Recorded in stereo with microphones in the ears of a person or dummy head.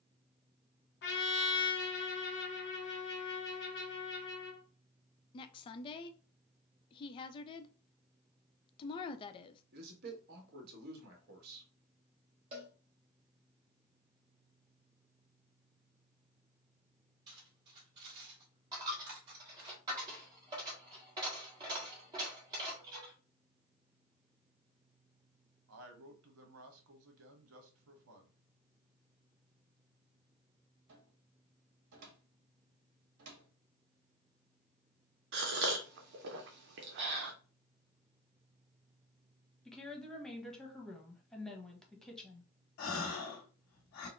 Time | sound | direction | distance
1.0 | a trumpet | 55° left (ahead or behind) | 1.7 m
5.3 | a woman speaking | 30° left (ahead or behind) | 0.5 m
9.7 | a man speaking | 55° right (ahead or behind) | 1.6 m
12.5 | a cowbell | 30° right (ahead or behind) | 1.3 m
17.3 | cutlery clinking | 25° right (ahead or behind) | 1.8 m
18.7 | a dropped coin | 20° right (ahead or behind) | 1.2 m
25.7 | a man speaking | 80° right | 1.1 m
30.9 | a cupboard door | 65° right (ahead or behind) | 1.6 m
35.3 | a gasp | 55° right (ahead or behind) | 0.7 m
39.6 | a woman speaking | 5° left (ahead or behind) | 1.1 m
42.8 | a gasp | 50° left (ahead or behind) | 2 m